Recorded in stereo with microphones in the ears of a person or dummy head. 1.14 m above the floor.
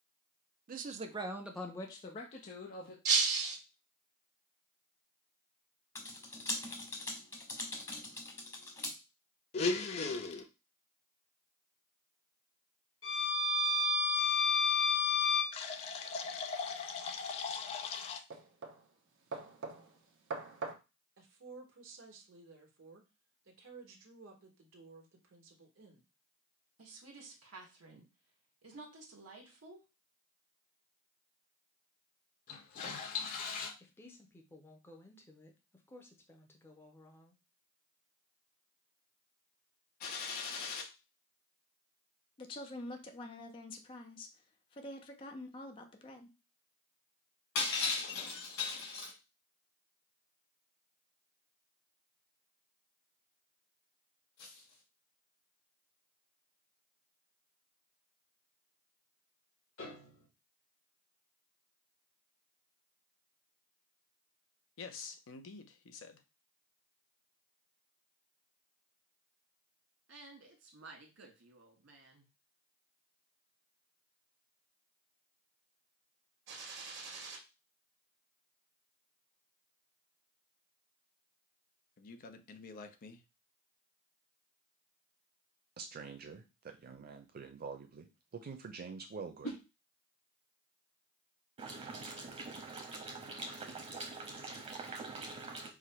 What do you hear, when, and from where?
0.7 s a man speaking: 45° right (ahead or behind), 0.7 m; by 3.0 s 50° left (ahead or behind), 1.1 m
3.0 s breaking glass: 45° right (ahead or behind), 1.8 m
6.0 s typing on a keyboard: 20° left (ahead or behind), 0.9 m
9.5 s a blender: 35° left (ahead or behind), 0.7 m
13.0 s a violin: 70° left (ahead or behind), 2 m
15.5 s a running tap: 35° left (ahead or behind), 0.7 m
18.3 s knocking: 65° right (ahead or behind), 0.9 m
21.2 s a woman speaking: 70° right (ahead or behind), 1.5 m
26.8 s a woman speaking: 70° right (ahead or behind), 1.5 m
32.5 s a toilet flushing: 50° left (ahead or behind), 1.2 m
33.8 s a woman speaking: 15° left (ahead or behind), 0.7 m
40.0 s a gunshot: 55° left (ahead or behind), 1.2 m
42.4 s a woman speaking: 30° left (ahead or behind), 0.7 m
47.5 s breaking glass: 70° left (ahead or behind), 2.5 m
54.4 s footsteps: 60° left (ahead or behind), 2 m
59.8 s a piano: 70° left (ahead or behind), 1.8 m
64.8 s a man speaking: 70° left (ahead or behind), 0.7 m
70.1 s a woman speaking: 75° right (ahead or behind), 1.4 m
76.5 s a gunshot: 65° right (ahead or behind), 1.6 m
82.0 s a man speaking: 50° left (ahead or behind), 0.8 m
85.8 s a man speaking: 45° right (ahead or behind), 0.6 m
89.4 s a whoosh: 70° left (ahead or behind), 2.5 m
91.6 s boiling: 35° right (ahead or behind), 0.8 m